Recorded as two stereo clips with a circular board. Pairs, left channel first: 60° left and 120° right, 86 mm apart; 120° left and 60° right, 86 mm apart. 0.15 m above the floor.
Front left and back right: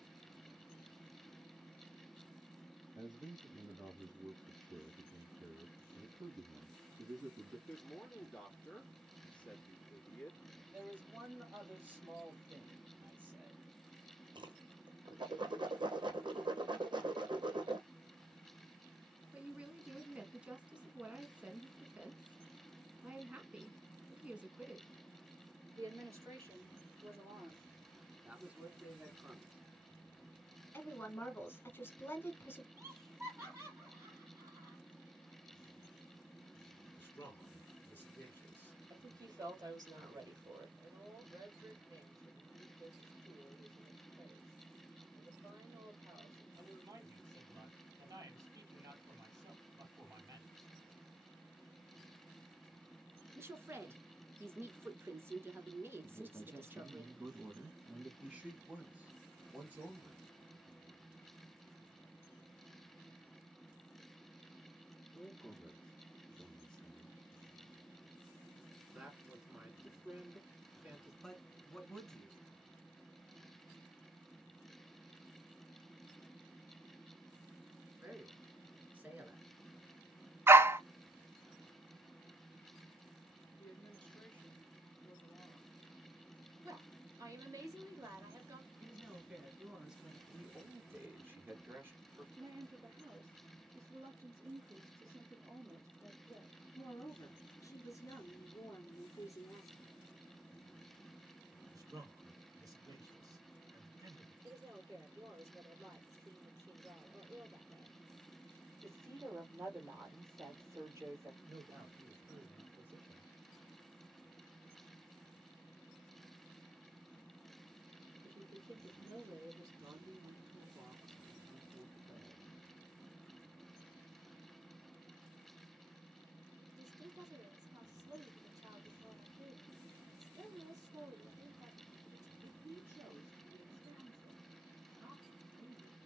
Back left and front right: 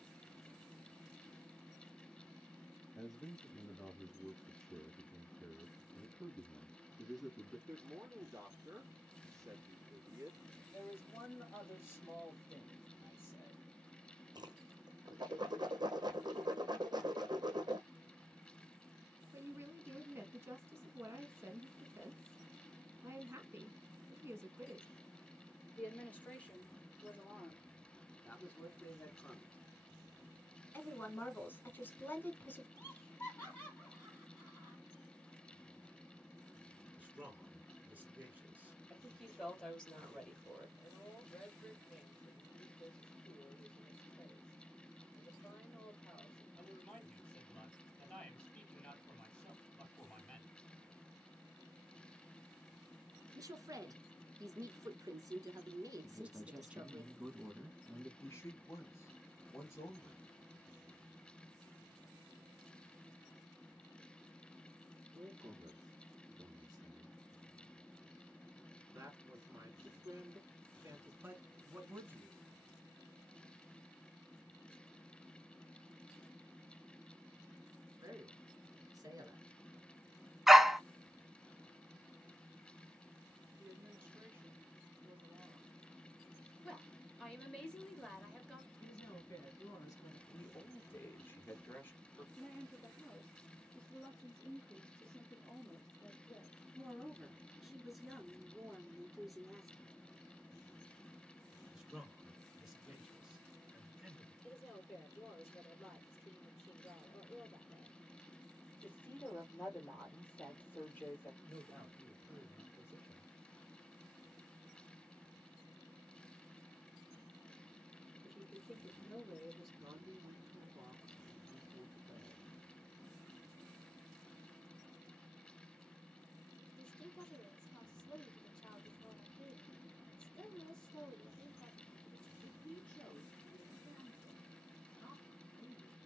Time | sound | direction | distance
3.0 | a man speaking | 155° right | 3 m
7.7 | a man speaking | 20° right | 1.9 m
10.7 | a man speaking | 175° left | 3 m
14.3 | a whoosh | 95° right | 1.2 m
19.3 | a woman speaking | 60° right | 1.1 m
25.8 | a woman speaking | 170° right | 3 m
28.2 | a man speaking | straight behind | 1.4 m
30.7 | a woman speaking | 85° left | 1.3 m
32.8 | laughter | straight behind | 3.5 m
37.0 | a man speaking | 5° left | 2 m
38.9 | a woman speaking | 160° right | 3 m
40.8 | a woman speaking | 160° right | 3 m
46.6 | a man speaking | 165° right | 4 m
53.3 | a woman speaking | 75° right | 1.3 m
56.0 | a man speaking | 115° right | 1.0 m
58.2 | a man speaking | 175° left | 3 m
65.1 | a man speaking | 20° right | 2 m
68.9 | a man speaking | 45° right | 1.9 m
71.2 | a man speaking | 20° right | 1.4 m
78.0 | a man speaking | 60° right | 1.6 m
80.5 | a dog barking | 145° right | 0.5 m
83.6 | a woman speaking | 10° right | 2 m
86.6 | a woman speaking | 160° right | 3 m
88.8 | a woman speaking | 160° left | 2.5 m
90.3 | a man speaking | straight behind | 2 m
92.4 | a woman speaking | 155° right | 3 m
96.8 | a woman speaking | 25° left | 2.5 m
101.7 | a man speaking | 145° right | 2 m
104.4 | a woman speaking | 170° right | 3.5 m
108.8 | a woman speaking | 175° right | 3.5 m
111.5 | a man speaking | straight behind | 4 m
118.2 | a woman speaking | 155° right | 3 m
119.8 | a woman speaking | 95° right | 1.4 m
126.8 | a woman speaking | 165° right | 3.5 m
132.4 | a woman speaking | 170° right | 2 m